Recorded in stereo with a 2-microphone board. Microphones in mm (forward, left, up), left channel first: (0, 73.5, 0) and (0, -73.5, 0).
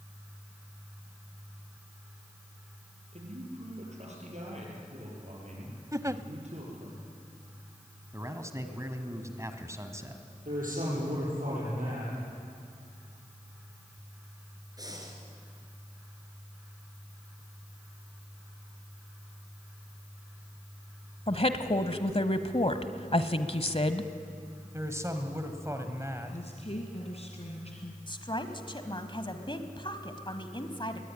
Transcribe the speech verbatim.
Can you prove a trusty guide killed while mating? The rattlesnake rarely moves after sunset. There is some word fun in that. From headquarters with a report, I think you said. There is some word of thought in that. This cave better strange. Striped chipmunk has a big pocket on the inside of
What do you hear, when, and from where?
3.1 s a man speaking: 50° right (ahead or behind), 7 m
5.9 s a giggle: 20° right (ahead or behind), 0.7 m
8.1 s a man speaking: 20° right (ahead or behind), 2.0 m
10.4 s a man speaking: 65° right (ahead or behind), 9.5 m
14.8 s breathing: 25° right (ahead or behind), 3.5 m
21.3 s a woman speaking: 40° left (ahead or behind), 1.2 m
24.7 s a man speaking: 20° right (ahead or behind), 1.7 m
26.3 s a woman speaking: 45° left (ahead or behind), 2 m
28.1 s a woman speaking: 35° left (ahead or behind), 1.8 m